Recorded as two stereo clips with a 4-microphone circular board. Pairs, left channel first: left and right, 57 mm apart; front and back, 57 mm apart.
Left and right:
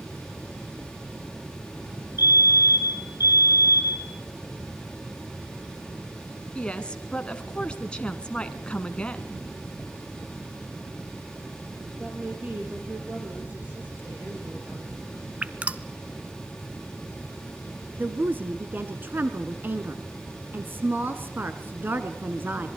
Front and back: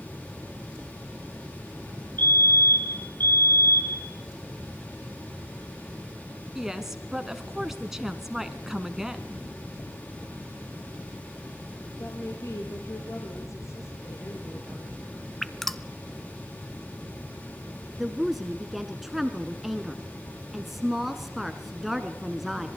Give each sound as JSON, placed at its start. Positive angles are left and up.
{"t": 2.2, "sound": "a fire alarm", "azimuth_deg": -50, "distance_m": 4.5}
{"t": 6.5, "sound": "a woman speaking", "azimuth_deg": 110, "distance_m": 1.2}
{"t": 12.0, "sound": "a woman speaking", "azimuth_deg": -30, "distance_m": 3.5}
{"t": 15.4, "sound": "dripping", "azimuth_deg": -85, "distance_m": 0.8}
{"t": 18.0, "sound": "a woman speaking", "azimuth_deg": -100, "distance_m": 1.2}